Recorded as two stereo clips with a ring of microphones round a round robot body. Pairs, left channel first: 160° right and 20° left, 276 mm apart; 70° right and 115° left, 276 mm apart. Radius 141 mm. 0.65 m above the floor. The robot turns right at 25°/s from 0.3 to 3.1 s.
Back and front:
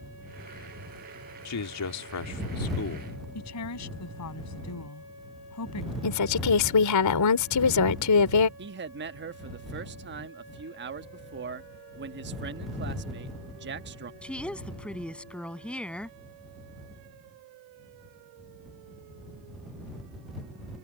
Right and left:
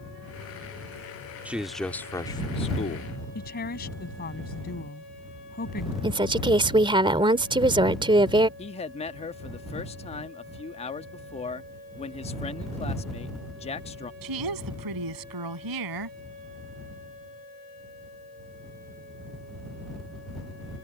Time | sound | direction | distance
1.4 | a man speaking | 165° right | ?
3.4 | a woman speaking | 125° right | ?
6.0 | a woman speaking | 175° right | ?
8.6 | a man speaking | 10° right | ?
14.2 | a woman speaking | 115° left | ?